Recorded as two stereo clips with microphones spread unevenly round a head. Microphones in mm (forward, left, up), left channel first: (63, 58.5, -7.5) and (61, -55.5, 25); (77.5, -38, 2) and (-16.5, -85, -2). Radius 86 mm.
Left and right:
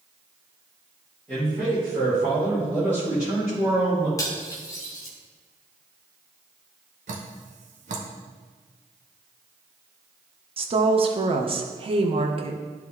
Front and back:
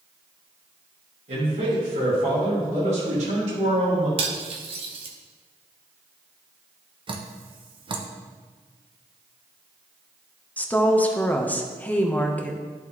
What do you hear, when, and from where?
1.3 s a man speaking: 175° left, 3 m; by 4.1 s 165° right, 6 m
4.2 s cutlery clinking: 170° left, 0.6 m
7.1 s dripping: 130° right, 0.8 m
10.6 s a woman speaking: 50° right, 1.1 m